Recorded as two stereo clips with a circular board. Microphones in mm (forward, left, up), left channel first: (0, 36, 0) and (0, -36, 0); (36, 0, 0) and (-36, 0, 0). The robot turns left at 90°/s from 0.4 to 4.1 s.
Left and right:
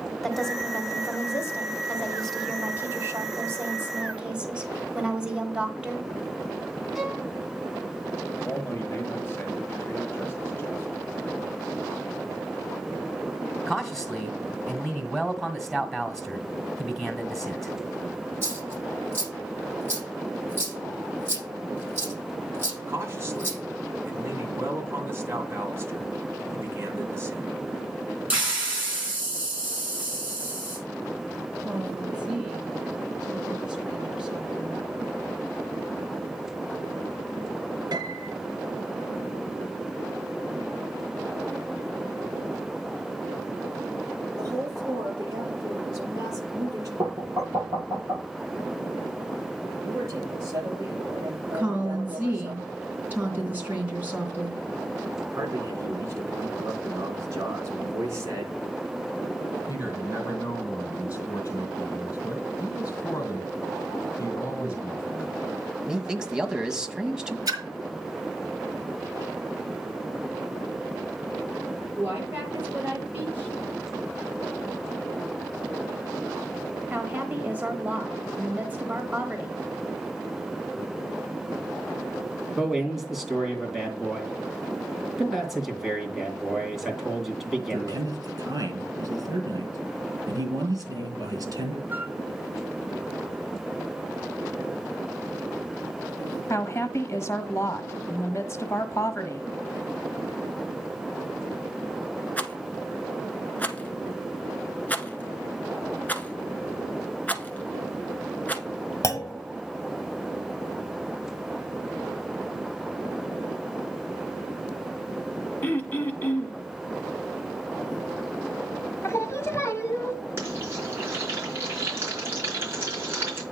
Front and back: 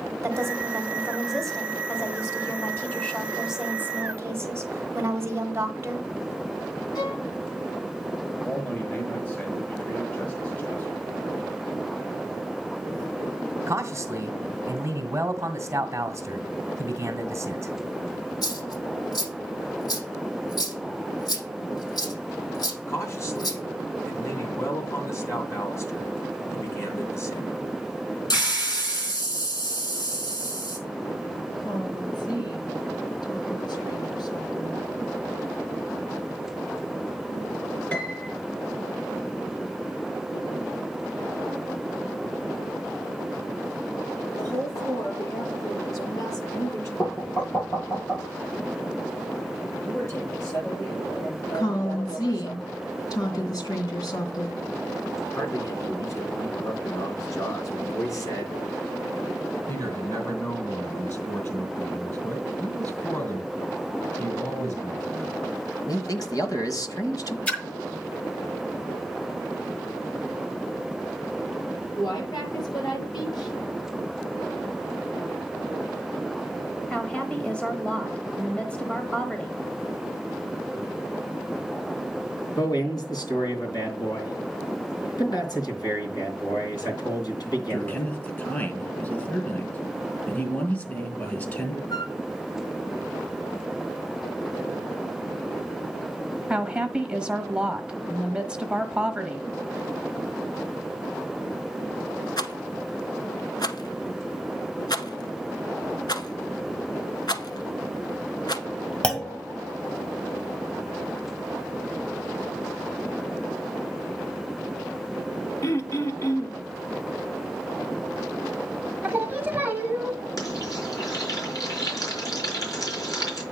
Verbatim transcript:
That doesn't prevent them from existing, as I used to hear my teacher Sharko say in similar cases when I was a young doctor. Although you may not say that you treat justice justly. Cautiously, and leaning well upon the stout baluster, he began the descent. Cautiously, and leaning well upon the stout baluster, he began the descent. Colin Z, talking to the stranger softly. Hardly confused at one erupted off his jaws when the voice said, Peter had never known one of these fortunate beings, but he was for them. He will always be for them. He thinks the other is strange to him. Do I practice what I teach? How happy is our lot in the midst of our poverty. Poe ends the story of a bad boy, but not such a very bad boy, as I told you to begin with. Kenneth the Kind was the third knight, and he won his name by his tender. How happy is our lot in the midst of our poverty.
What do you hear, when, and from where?
0.2 s a woman speaking: 170° left, 1.3 m; by 6.1 s 165° right, 1.3 m
7.0 s a violin: 5° right, 3 m
8.4 s a man speaking: 55° left, 1.9 m
13.7 s a man speaking: 175° left, 1.6 m
18.4 s a dropped coin: 35° right, 4.5 m
22.9 s a man speaking: 40° right, 2 m
28.3 s a hiss: 25° right, 4 m
31.6 s a woman speaking: 10° right, 3 m
37.9 s a piano: 70° right, 2.5 m
44.4 s a woman speaking: 45° right, 6 m
47.0 s knocking: 60° right, 6 m
49.8 s a man speaking: 45° right, 7.5 m
51.5 s a woman speaking: 25° right, 3 m
55.3 s a man speaking: 45° right, 3 m
59.7 s a man speaking: 50° left, 3 m
65.9 s a man speaking: 10° right, 1.5 m
67.5 s a splash: 70° right, 2 m
72.0 s a woman speaking: 35° right, 6.5 m
76.9 s a woman speaking: 55° right, 1.1 m
82.6 s a man speaking: 5° right, 2.5 m
87.7 s a man speaking: 65° right, 3.5 m
91.9 s a flute: 25° right, 0.7 m
96.5 s a woman speaking: 110° left, 1.1 m
102.4 s a rattle: 20° left, 0.9 m
109.0 s a clunk: 65° left, 1.4 m
115.6 s throat clearing: 35° left, 0.8 m
119.0 s singing: 125° left, 1.0 m
120.4 s frying: 35° right, 3.5 m